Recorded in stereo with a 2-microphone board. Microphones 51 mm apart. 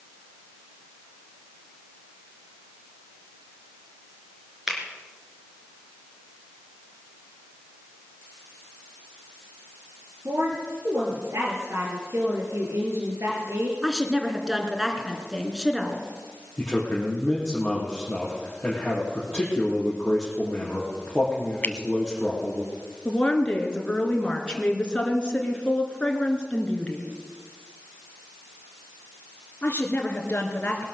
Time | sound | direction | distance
4.7 | a finger snap | 10° right (ahead or behind) | 3 m
10.2 | a woman speaking | 60° right (ahead or behind) | 3.5 m
13.8 | a woman speaking | 5° right (ahead or behind) | 2.5 m
16.6 | a man speaking | 10° left (ahead or behind) | 5 m
21.6 | a finger snap | 30° left (ahead or behind) | 0.9 m
23.1 | a woman speaking | 20° left (ahead or behind) | 2.5 m
29.6 | a woman speaking | 30° left (ahead or behind) | 2.5 m